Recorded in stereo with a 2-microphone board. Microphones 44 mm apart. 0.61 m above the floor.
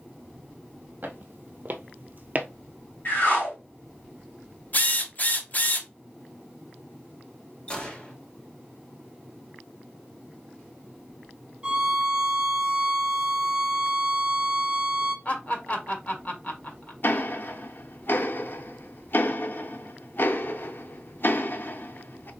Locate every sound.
1.0 s footsteps: 50° right (ahead or behind), 1.1 m; by 2.5 s 35° right (ahead or behind), 0.7 m
3.0 s a whoosh: 55° left (ahead or behind), 3 m
4.7 s a drill: 40° left (ahead or behind), 0.7 m
7.7 s a gunshot: 25° left (ahead or behind), 1.4 m
11.6 s a violin: 25° right (ahead or behind), 1.0 m
15.2 s laughter: 40° left (ahead or behind), 1.8 m
17.0 s ticking: 55° left (ahead or behind), 0.6 m